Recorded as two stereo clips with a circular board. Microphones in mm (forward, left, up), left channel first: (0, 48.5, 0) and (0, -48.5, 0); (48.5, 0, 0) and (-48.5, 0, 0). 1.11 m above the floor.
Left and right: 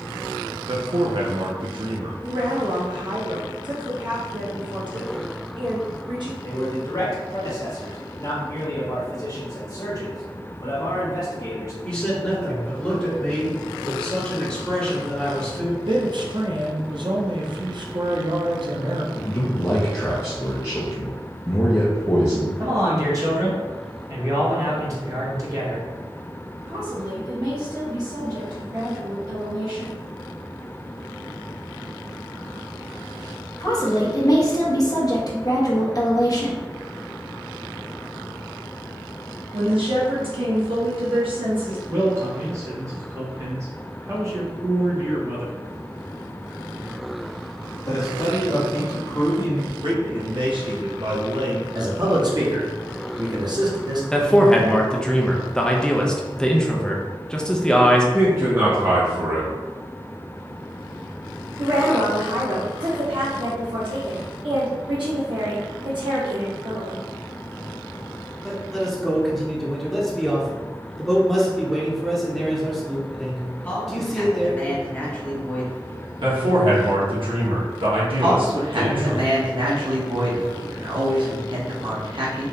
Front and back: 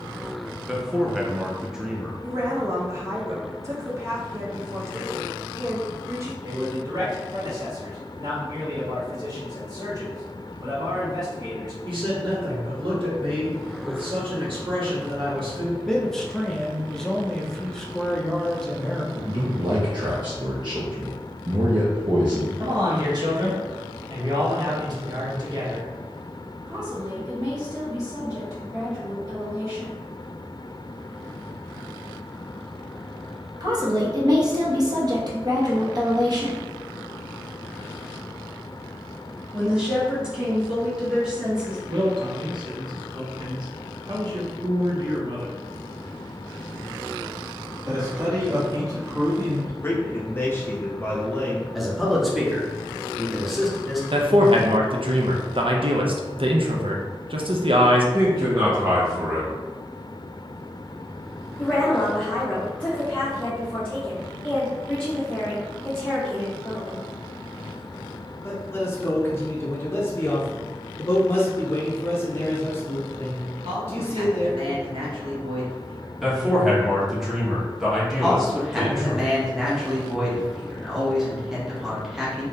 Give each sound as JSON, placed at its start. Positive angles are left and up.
{"t": 0.7, "sound": "a man speaking", "azimuth_deg": -95, "distance_m": 0.5}
{"t": 2.2, "sound": "a woman speaking", "azimuth_deg": -120, "distance_m": 1.3}
{"t": 6.4, "sound": "a man speaking", "azimuth_deg": 140, "distance_m": 1.7}
{"t": 11.8, "sound": "a man speaking", "azimuth_deg": 170, "distance_m": 1.7}
{"t": 15.8, "sound": "a man speaking", "azimuth_deg": -85, "distance_m": 0.7}
{"t": 19.1, "sound": "a man speaking", "azimuth_deg": 150, "distance_m": 0.8}
{"t": 22.6, "sound": "a man speaking", "azimuth_deg": -140, "distance_m": 1.3}
{"t": 26.7, "sound": "a woman speaking", "azimuth_deg": -130, "distance_m": 2.0}
{"t": 33.6, "sound": "a woman speaking", "azimuth_deg": 135, "distance_m": 1.1}
{"t": 39.5, "sound": "a woman speaking", "azimuth_deg": -100, "distance_m": 1.4}
{"t": 41.9, "sound": "a man speaking", "azimuth_deg": -145, "distance_m": 0.9}
{"t": 47.9, "sound": "a man speaking", "azimuth_deg": 135, "distance_m": 1.6}
{"t": 49.8, "sound": "a man speaking", "azimuth_deg": -65, "distance_m": 0.9}
{"t": 51.8, "sound": "a man speaking", "azimuth_deg": -90, "distance_m": 1.0}
{"t": 54.1, "sound": "a man speaking", "azimuth_deg": 170, "distance_m": 0.6}
{"t": 58.1, "sound": "a man speaking", "azimuth_deg": -145, "distance_m": 0.9}
{"t": 61.6, "sound": "a woman speaking", "azimuth_deg": -75, "distance_m": 1.0}
{"t": 68.4, "sound": "a man speaking", "azimuth_deg": 0, "distance_m": 0.6}
{"t": 73.7, "sound": "a man speaking", "azimuth_deg": 165, "distance_m": 1.4}
{"t": 76.2, "sound": "a man speaking", "azimuth_deg": -90, "distance_m": 1.6}
{"t": 78.2, "sound": "a man speaking", "azimuth_deg": -95, "distance_m": 1.2}